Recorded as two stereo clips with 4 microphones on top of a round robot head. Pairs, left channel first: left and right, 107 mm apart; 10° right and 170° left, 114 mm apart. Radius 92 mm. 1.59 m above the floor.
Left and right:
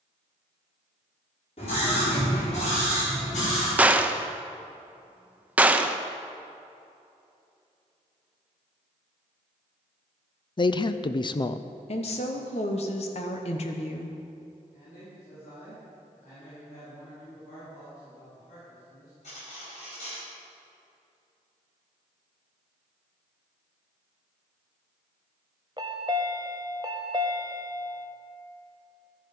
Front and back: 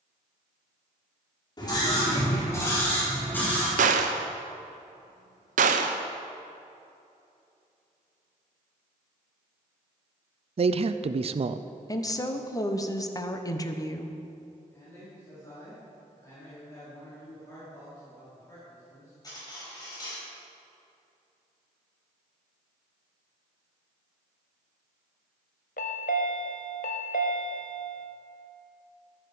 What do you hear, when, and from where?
1.6 s a scream: 45° left, 4 m; by 3.7 s 70° left, 5.5 m
3.8 s a gunshot: 165° right, 0.8 m
10.6 s a man speaking: 140° left, 0.5 m
11.9 s a woman speaking: 55° left, 1.2 m
14.7 s a man speaking: 55° left, 5 m
19.2 s cutlery clinking: 50° left, 5 m
25.8 s a chime: 25° right, 0.7 m